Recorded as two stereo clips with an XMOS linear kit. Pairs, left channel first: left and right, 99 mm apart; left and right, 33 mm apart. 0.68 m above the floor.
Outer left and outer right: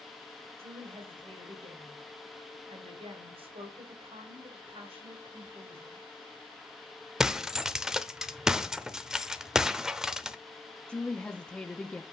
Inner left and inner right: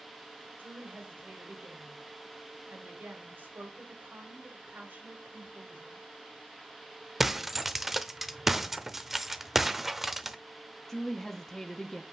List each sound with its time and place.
0.6 s a woman speaking: 75° right (ahead or behind), 3 m
7.2 s breaking glass: 5° right (ahead or behind), 0.6 m
10.9 s a woman speaking: 10° left (ahead or behind), 0.8 m